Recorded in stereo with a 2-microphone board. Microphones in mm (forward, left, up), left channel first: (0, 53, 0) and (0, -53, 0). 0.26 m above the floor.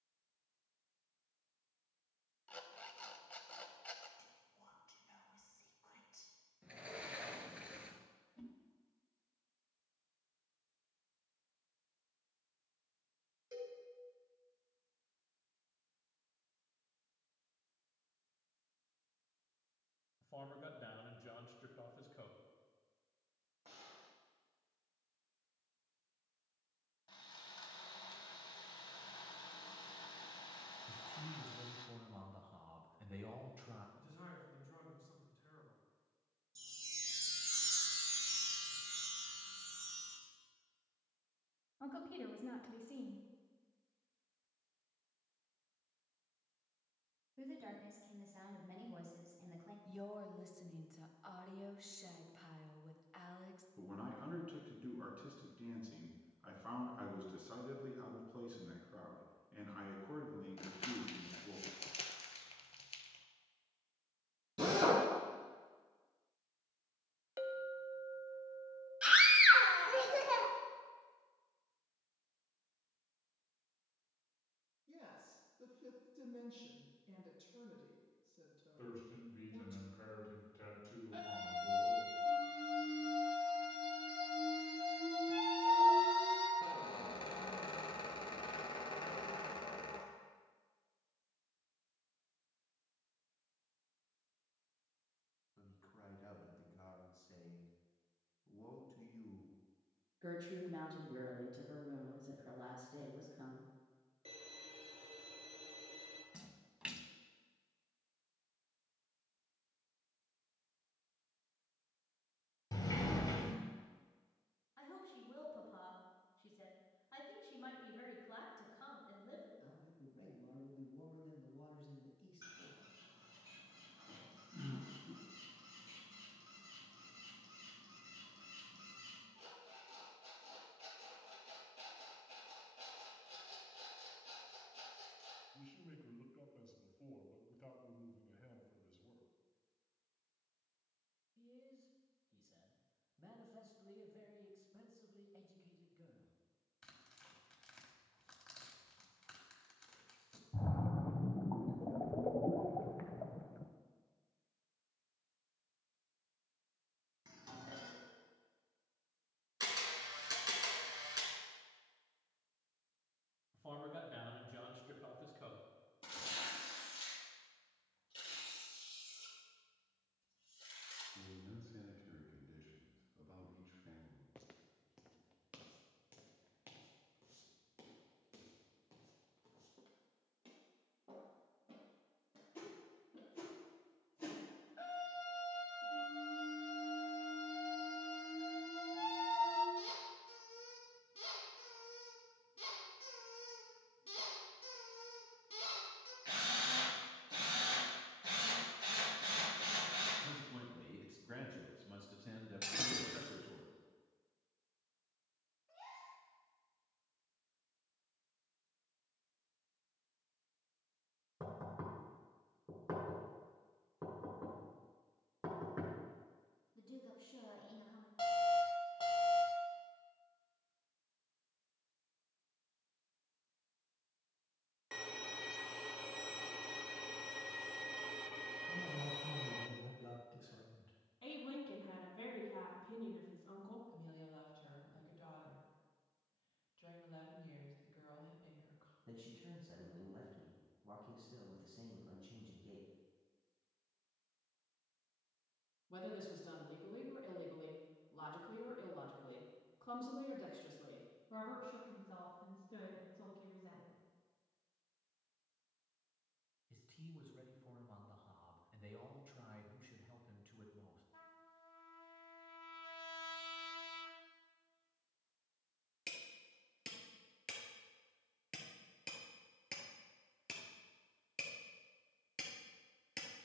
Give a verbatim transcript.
Want to know a secret? The farmer got down and John stripped off his coat. His tea was ready for him on the hob, and they all tried. The desire for the drug was something terrible. Uncle Peter was not to be seen. Through the darkness came the sound of many voices and the clank. You're listening to Audio Shagpile with Alex. When I undertook to do artistic dancing, I found I was decidedly out of place in that crowd, and I accordingly withdrew from the floor. Yes, the fifth dimension and eternity, said Toad. Thurston beat an imperative tattoo upon the board. So he cried out at the guards, saying, "Woe to you!" Gertrude mounted wearily to her room as if her last day was come. I hope she will, Papa, she said. I think she might be very glad to come and live with them. If the Reglar will be warmer than the waters in the east. The shoemaker looked up as before, but without removing a hand from his work. She is, he said, manifestly a very expensively educated girl. The farmer got down and John stripped off his coat. There were unsanitary conditions about each family. Consequently, its graduates must attend a pure preparatory. The Duke of Sure income. Looked disheartened. Abe Lincoln had a very high opinion of his uncle. Amelia loved her like a daughter. During eleven years, the girl had been her. Then she turned suddenly and left me, walking still with the same unchanging gait. Whether this was done legally or illegally, logically or illogically, clumsily or dexterously, Robert shook himself and stood in sulky resentment. His tea was ready for him on the hob, and they all tried who should help him to it most.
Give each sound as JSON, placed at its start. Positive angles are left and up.
{"t": 2.5, "sound": "an alarm clock", "side_deg": 15, "distance_m": 0.7}
{"t": 4.2, "sound": "whispering", "side_deg": 30, "distance_m": 1.8}
{"t": 6.6, "sound": "a sliding door", "side_deg": -10, "distance_m": 0.8}
{"t": 8.4, "sound": "a whoosh", "side_deg": 0, "distance_m": 1.5}
{"t": 13.5, "sound": "a cowbell", "side_deg": -40, "distance_m": 2.5}
{"t": 20.2, "sound": "a man speaking", "side_deg": 30, "distance_m": 1.0}
{"t": 23.6, "sound": "a gunshot", "side_deg": -85, "distance_m": 2.5}
{"t": 27.1, "sound": "sawing", "side_deg": 45, "distance_m": 0.7}
{"t": 30.9, "sound": "a man speaking", "side_deg": -20, "distance_m": 0.9}
{"t": 34.0, "sound": "a man speaking", "side_deg": 25, "distance_m": 3.5}
{"t": 36.5, "sound": "a chime", "side_deg": -35, "distance_m": 1.3}
{"t": 41.8, "sound": "a woman speaking", "side_deg": 20, "distance_m": 1.0}
{"t": 47.4, "sound": "a woman speaking", "side_deg": -25, "distance_m": 1.5}
{"t": 49.9, "sound": "a woman speaking", "side_deg": -5, "distance_m": 1.0}
{"t": 53.8, "sound": "a man speaking", "side_deg": -15, "distance_m": 2.5}
{"t": 60.6, "sound": "crumpling", "side_deg": 70, "distance_m": 0.8}
{"t": 64.6, "sound": "a drill", "side_deg": -45, "distance_m": 3.0}
{"t": 67.4, "sound": "a clink", "side_deg": -30, "distance_m": 0.6}
{"t": 69.0, "sound": "a scream", "side_deg": -10, "distance_m": 1.3}
{"t": 74.9, "sound": "a woman speaking", "side_deg": -65, "distance_m": 3.5}
{"t": 78.8, "sound": "a man speaking", "side_deg": 30, "distance_m": 4.0}
{"t": 81.1, "sound": "a scream", "side_deg": -55, "distance_m": 2.0}
{"t": 86.6, "sound": "a squeak", "side_deg": 55, "distance_m": 1.0}
{"t": 95.6, "sound": "a man speaking", "side_deg": 30, "distance_m": 2.0}
{"t": 100.2, "sound": "a woman speaking", "side_deg": -40, "distance_m": 3.0}
{"t": 104.2, "sound": "a violin", "side_deg": -75, "distance_m": 0.8}
{"t": 106.3, "sound": "a splash", "side_deg": -10, "distance_m": 0.7}
{"t": 112.7, "sound": "a sliding door", "side_deg": 35, "distance_m": 1.0}
{"t": 114.8, "sound": "a woman speaking", "side_deg": 30, "distance_m": 3.0}
{"t": 119.6, "sound": "a man speaking", "side_deg": 65, "distance_m": 3.0}
{"t": 122.4, "sound": "a bird", "side_deg": -35, "distance_m": 1.9}
{"t": 129.3, "sound": "an alarm clock", "side_deg": -75, "distance_m": 3.0}
{"t": 135.5, "sound": "a man speaking", "side_deg": 10, "distance_m": 1.3}
{"t": 141.4, "sound": "a man speaking", "side_deg": -30, "distance_m": 1.6}
{"t": 146.8, "sound": "tearing paper", "side_deg": 5, "distance_m": 1.2}
{"t": 150.5, "sound": "a splash", "side_deg": 30, "distance_m": 0.6}
{"t": 157.2, "sound": "dishes clattering", "side_deg": -40, "distance_m": 1.2}
{"t": 159.6, "sound": "a camera shutter", "side_deg": -40, "distance_m": 1.6}
{"t": 163.5, "sound": "a man speaking", "side_deg": -20, "distance_m": 2.5}
{"t": 166.0, "sound": "tearing paper", "side_deg": 55, "distance_m": 3.0}
{"t": 171.2, "sound": "a man speaking", "side_deg": -35, "distance_m": 3.0}
{"t": 174.3, "sound": "footsteps", "side_deg": 15, "distance_m": 0.8}
{"t": 179.8, "sound": "footsteps", "side_deg": -50, "distance_m": 1.5}
{"t": 182.6, "sound": "a whoosh", "side_deg": 15, "distance_m": 4.0}
{"t": 184.8, "sound": "a scream", "side_deg": 25, "distance_m": 1.2}
{"t": 189.8, "sound": "a squeak", "side_deg": 70, "distance_m": 2.0}
{"t": 196.2, "sound": "a drill", "side_deg": -45, "distance_m": 3.5}
{"t": 200.2, "sound": "a man speaking", "side_deg": -20, "distance_m": 1.4}
{"t": 202.6, "sound": "breaking glass", "side_deg": -15, "distance_m": 1.4}
{"t": 205.7, "sound": "a gasp", "side_deg": 5, "distance_m": 4.0}
{"t": 211.4, "sound": "knocking", "side_deg": -35, "distance_m": 2.0}
{"t": 216.8, "sound": "a woman speaking", "side_deg": 45, "distance_m": 3.0}
{"t": 218.2, "sound": "an alarm", "side_deg": 50, "distance_m": 1.2}
{"t": 224.9, "sound": "a violin", "side_deg": -5, "distance_m": 0.6}
{"t": 228.7, "sound": "a man speaking", "side_deg": 25, "distance_m": 1.8}
{"t": 231.2, "sound": "a woman speaking", "side_deg": 60, "distance_m": 1.9}
{"t": 233.9, "sound": "a woman speaking", "side_deg": 50, "distance_m": 3.5}
{"t": 239.1, "sound": "a man speaking", "side_deg": -55, "distance_m": 1.6}
{"t": 245.9, "sound": "a woman speaking", "side_deg": 50, "distance_m": 2.5}
{"t": 251.3, "sound": "a woman speaking", "side_deg": 50, "distance_m": 3.0}
{"t": 256.7, "sound": "a man speaking", "side_deg": -15, "distance_m": 1.3}
{"t": 261.1, "sound": "a trumpet", "side_deg": 55, "distance_m": 0.8}
{"t": 266.1, "sound": "hammering", "side_deg": 5, "distance_m": 1.8}